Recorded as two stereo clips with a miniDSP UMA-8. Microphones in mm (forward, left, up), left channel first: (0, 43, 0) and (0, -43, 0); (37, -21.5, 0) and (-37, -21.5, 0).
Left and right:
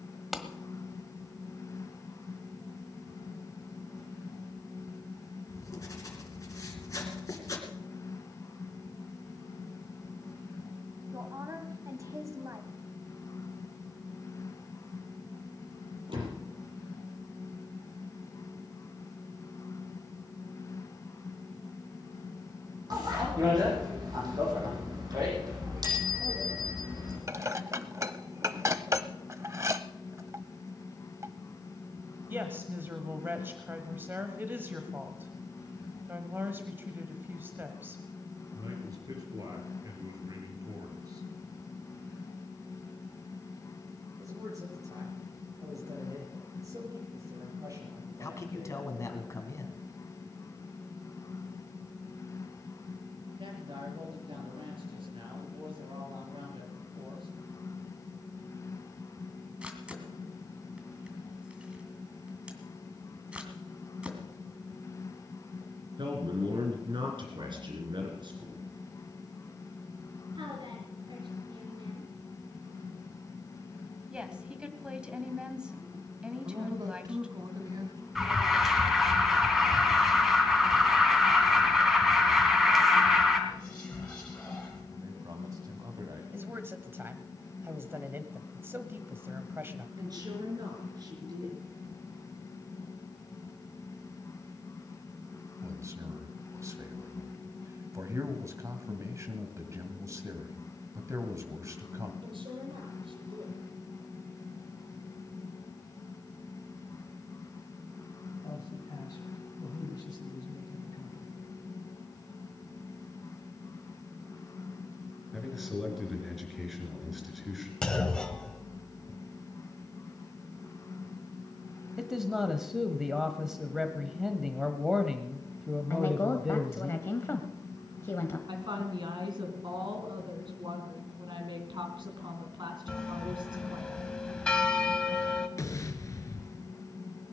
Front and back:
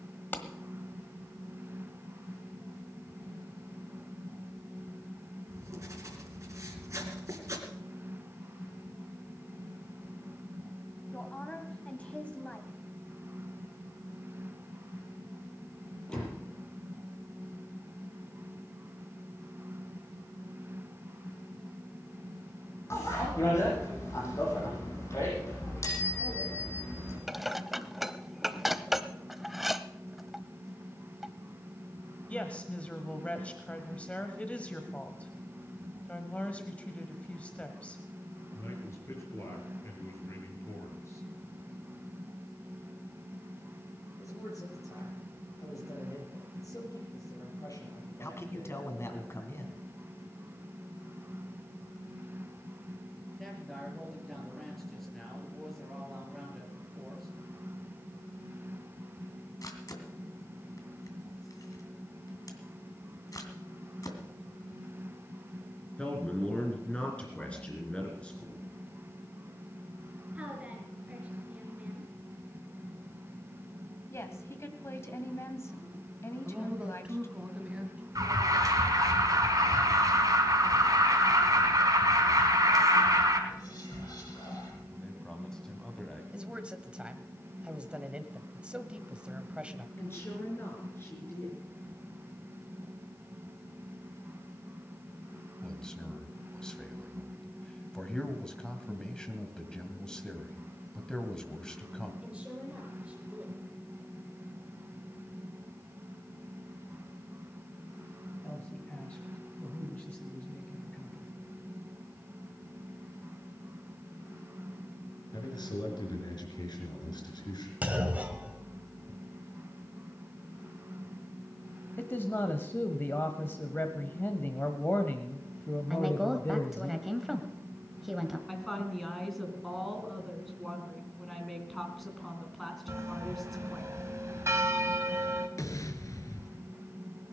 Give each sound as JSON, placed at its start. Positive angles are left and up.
{"t": 0.3, "sound": "a clap", "azimuth_deg": -5, "distance_m": 1.3}
{"t": 5.5, "sound": "writing", "azimuth_deg": 140, "distance_m": 2.5}
{"t": 11.1, "sound": "a woman speaking", "azimuth_deg": -65, "distance_m": 1.8}
{"t": 16.1, "sound": "a door slam", "azimuth_deg": -75, "distance_m": 6.5}
{"t": 22.9, "sound": "a bicycle bell", "azimuth_deg": -50, "distance_m": 7.5}
{"t": 27.3, "sound": "dishes clattering", "azimuth_deg": -95, "distance_m": 0.7}
{"t": 32.3, "sound": "a woman speaking", "azimuth_deg": -55, "distance_m": 1.2}
{"t": 38.5, "sound": "a man speaking", "azimuth_deg": -50, "distance_m": 5.5}
{"t": 44.2, "sound": "a man speaking", "azimuth_deg": -40, "distance_m": 6.5}
{"t": 48.2, "sound": "a man speaking", "azimuth_deg": 45, "distance_m": 2.0}
{"t": 53.4, "sound": "a man speaking", "azimuth_deg": -90, "distance_m": 6.0}
{"t": 59.6, "sound": "a camera shutter", "azimuth_deg": -15, "distance_m": 2.0}
{"t": 66.0, "sound": "a man speaking", "azimuth_deg": -75, "distance_m": 2.5}
{"t": 70.3, "sound": "a woman speaking", "azimuth_deg": -110, "distance_m": 4.0}
{"t": 74.1, "sound": "a woman speaking", "azimuth_deg": -15, "distance_m": 1.8}
{"t": 76.5, "sound": "a man speaking", "azimuth_deg": -110, "distance_m": 1.5}
{"t": 78.2, "sound": "an alarm", "azimuth_deg": -175, "distance_m": 2.5}
{"t": 83.5, "sound": "whispering", "azimuth_deg": 15, "distance_m": 6.0}
{"t": 84.9, "sound": "a man speaking", "azimuth_deg": -80, "distance_m": 1.4}
{"t": 86.3, "sound": "a man speaking", "azimuth_deg": -120, "distance_m": 1.3}
{"t": 90.0, "sound": "a woman speaking", "azimuth_deg": -55, "distance_m": 5.0}
{"t": 95.6, "sound": "a man speaking", "azimuth_deg": -75, "distance_m": 1.8}
{"t": 102.2, "sound": "a woman speaking", "azimuth_deg": -100, "distance_m": 10.0}
{"t": 108.4, "sound": "a man speaking", "azimuth_deg": 55, "distance_m": 2.0}
{"t": 115.3, "sound": "a man speaking", "azimuth_deg": 0, "distance_m": 3.5}
{"t": 117.8, "sound": "a clunk", "azimuth_deg": 155, "distance_m": 1.7}
{"t": 122.0, "sound": "a man speaking", "azimuth_deg": -10, "distance_m": 1.0}
{"t": 125.9, "sound": "a woman speaking", "azimuth_deg": 95, "distance_m": 1.1}
{"t": 128.5, "sound": "a woman speaking", "azimuth_deg": -90, "distance_m": 3.0}
{"t": 132.9, "sound": "a bell", "azimuth_deg": 165, "distance_m": 1.4}
{"t": 135.6, "sound": "an explosion", "azimuth_deg": 40, "distance_m": 1.0}